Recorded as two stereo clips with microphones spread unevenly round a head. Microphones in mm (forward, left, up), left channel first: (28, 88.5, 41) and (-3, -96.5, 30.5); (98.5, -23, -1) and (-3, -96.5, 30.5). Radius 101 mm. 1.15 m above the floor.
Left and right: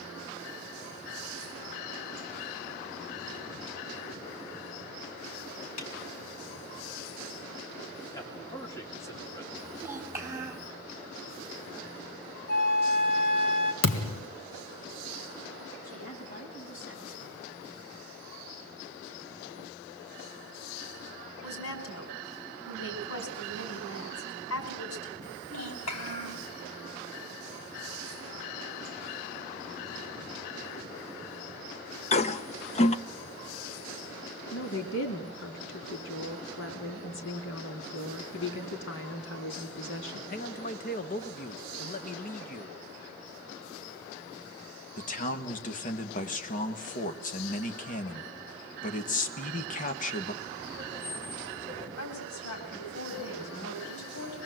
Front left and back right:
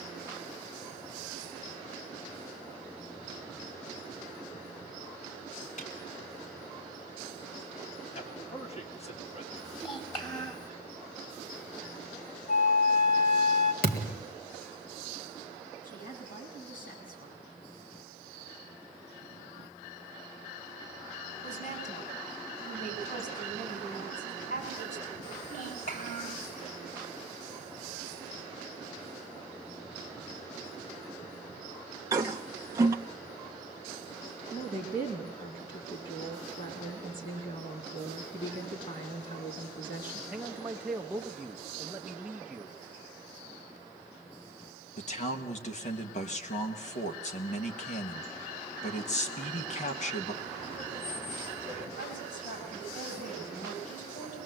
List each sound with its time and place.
5.8 s a snare drum: 90° left, 4.5 m
8.1 s a man speaking: 5° left, 3.5 m
9.6 s a child speaking: 25° right, 5 m
12.5 s a flute: 40° left, 1.6 m
13.8 s a thud: 85° left, 1.6 m
15.8 s a woman speaking: 35° left, 7 m
21.4 s a woman speaking: 85° left, 5.5 m
25.2 s a child speaking: 80° left, 5 m
32.1 s a toilet flushing: 140° left, 0.7 m
34.5 s a woman speaking: 100° left, 3.5 m
40.3 s a man speaking: 130° left, 0.9 m
45.0 s a man speaking: 35° left, 1.9 m
50.4 s laughter: straight ahead, 4 m
52.0 s a woman speaking: 75° left, 8 m